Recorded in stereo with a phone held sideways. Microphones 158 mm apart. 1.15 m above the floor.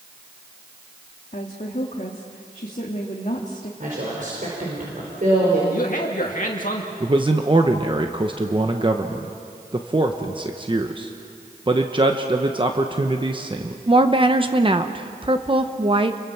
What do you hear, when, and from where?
1.3 s a woman speaking: 50° left (ahead or behind), 1.7 m
3.8 s a woman speaking: 60° right (ahead or behind), 5 m
5.7 s a man speaking: 60° left (ahead or behind), 2.0 m
7.0 s a man speaking: 30° right (ahead or behind), 1.0 m
13.9 s a woman speaking: 35° right (ahead or behind), 0.9 m